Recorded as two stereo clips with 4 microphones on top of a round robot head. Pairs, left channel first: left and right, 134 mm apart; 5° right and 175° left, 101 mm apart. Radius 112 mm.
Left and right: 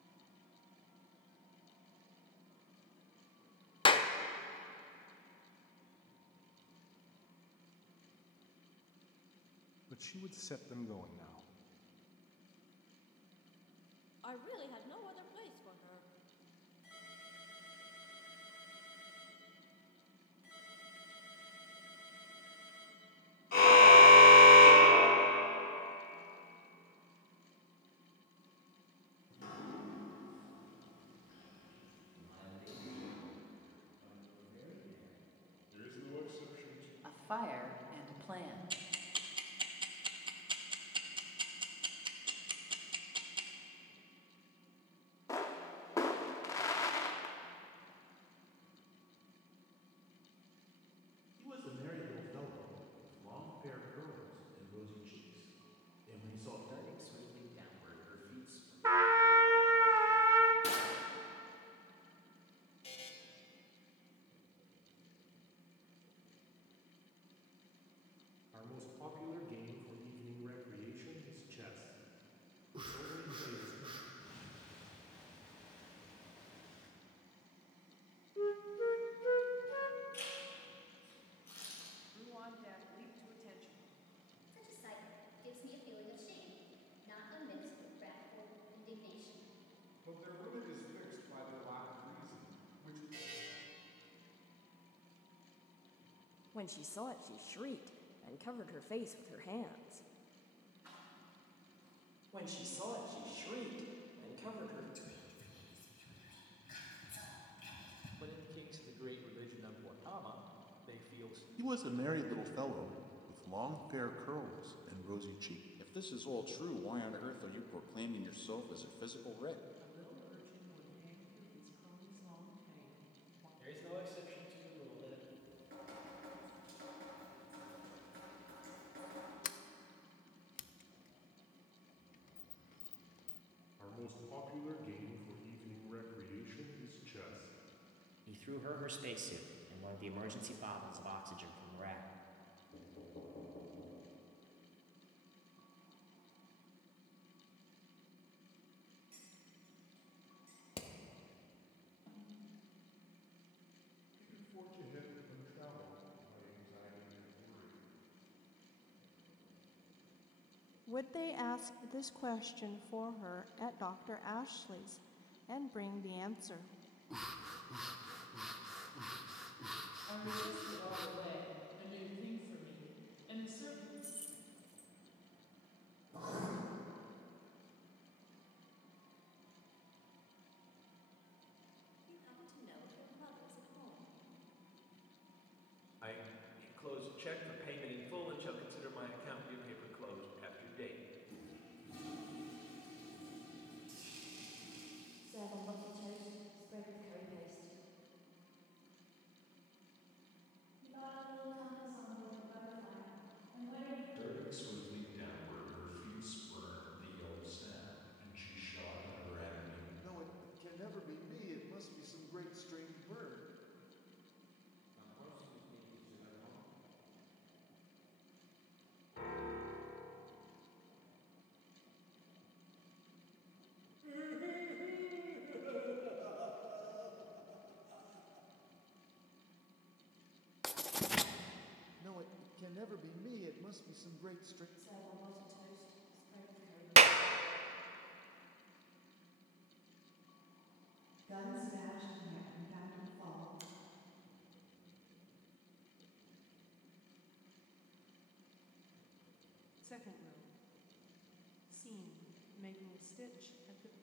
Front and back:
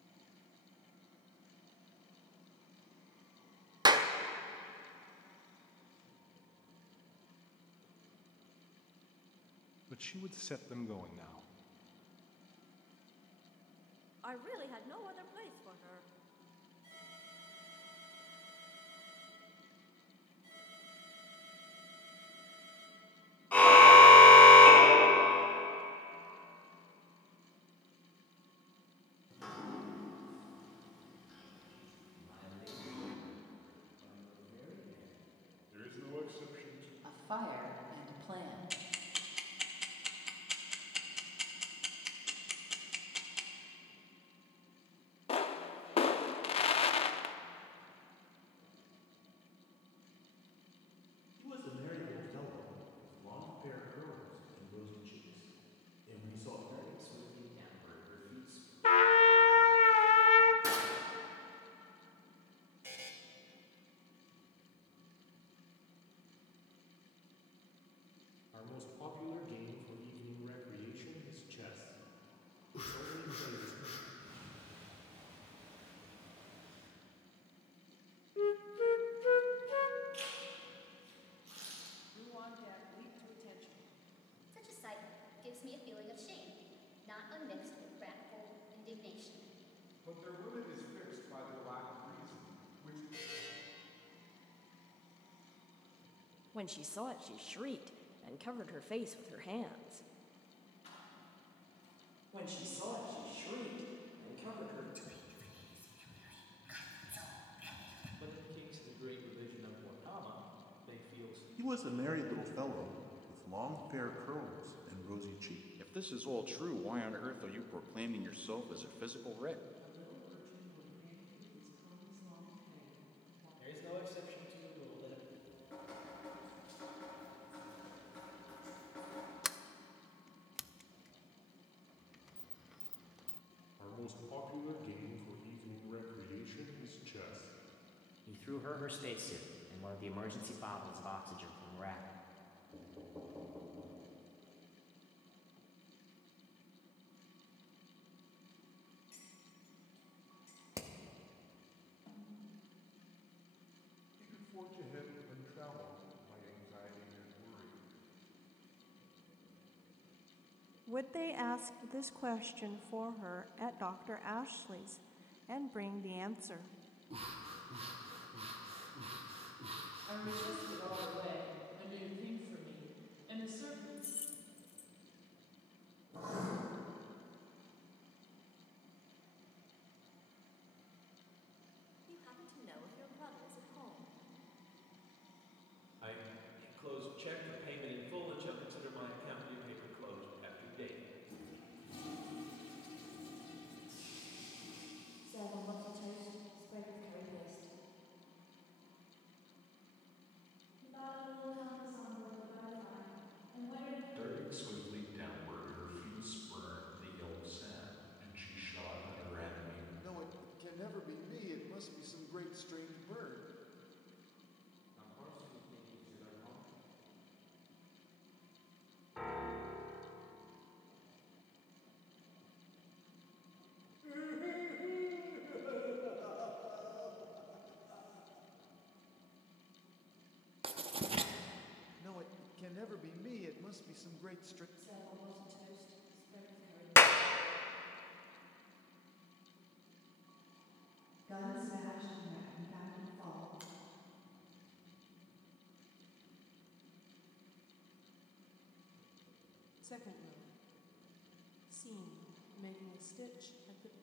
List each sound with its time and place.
3.9 s a clap: 135° left, 0.8 m
9.9 s a man speaking: 65° left, 0.6 m
14.2 s a woman speaking: 115° left, 1.0 m
16.8 s a ringtone: 165° right, 4 m
23.5 s a car horn: 70° left, 3 m
29.3 s dripping: 85° left, 3 m
32.1 s a man speaking: 95° right, 5 m
35.7 s a man speaking: 105° left, 3.5 m
37.0 s a woman speaking: 165° right, 1.7 m
38.7 s ticking: 100° right, 1.1 m
45.3 s a pop: 20° left, 0.5 m
51.4 s a man speaking: 10° right, 2 m
56.7 s a man speaking: 160° right, 5 m
58.8 s a trumpet: 20° right, 0.5 m
60.6 s crushing: 120° left, 3 m
62.8 s a buzzer: 110° left, 1.8 m
68.5 s a man speaking: 20° right, 2 m
72.7 s breathing: 35° right, 1.1 m
74.2 s an explosion: 170° left, 4.5 m
78.4 s a flute: 25° left, 0.5 m
80.1 s a zipper: 160° left, 4 m
82.0 s a woman speaking: 5° right, 1.9 m
84.5 s a woman speaking: 85° left, 3 m
90.0 s a man speaking: 105° right, 3.5 m
93.1 s a buzzer: 80° right, 5.5 m
96.5 s a woman speaking: 100° left, 0.6 m
100.8 s keys jangling: 15° right, 6 m
102.3 s a woman speaking: 150° right, 3.5 m
105.0 s whispering: 100° left, 4 m
108.2 s a man speaking: 145° right, 1.8 m
111.6 s a man speaking: 140° right, 1.0 m
115.8 s a man speaking: 105° left, 1.0 m
119.8 s a woman speaking: 165° right, 4 m
123.6 s a man speaking: straight ahead, 3.5 m
125.3 s dripping: 85° right, 4.5 m
129.4 s a sliding door: 90° left, 0.5 m
133.8 s a man speaking: 15° left, 2.5 m
138.3 s a man speaking: 80° right, 1.3 m
142.7 s knocking: 105° left, 2.5 m
149.1 s cutlery clinking: 35° right, 3 m
150.8 s hammering: 125° left, 1.3 m
152.1 s a snare drum: 35° left, 3.5 m
154.2 s a man speaking: 65° left, 3 m
160.9 s a woman speaking: 125° left, 0.5 m
167.1 s breathing: 175° right, 1.3 m
170.1 s a woman speaking: 140° left, 4 m
174.0 s keys jangling: 5° right, 0.8 m
176.1 s writing: 140° right, 5.5 m
182.1 s a woman speaking: 65° left, 2 m
186.0 s a man speaking: 165° left, 3 m
191.3 s a toilet flushing: 25° left, 4 m
193.9 s frying: 80° right, 3 m
195.2 s a woman speaking: 15° right, 2.5 m
200.8 s a woman speaking: 45° right, 5.5 m
204.2 s a man speaking: 105° left, 6 m
210.0 s a man speaking: 30° left, 1.6 m
215.0 s a man speaking: 85° right, 2.5 m
219.2 s a piano: 85° left, 4.5 m
224.0 s laughter: 60° right, 2 m
230.6 s writing: straight behind, 0.7 m
232.0 s a man speaking: 95° right, 0.8 m
234.8 s a woman speaking: 155° left, 5.5 m
237.0 s a clap: 70° right, 0.6 m
241.3 s a woman speaking: 110° right, 4.5 m
243.6 s a finger snap: 110° right, 1.8 m
249.8 s a woman speaking: 10° left, 1.3 m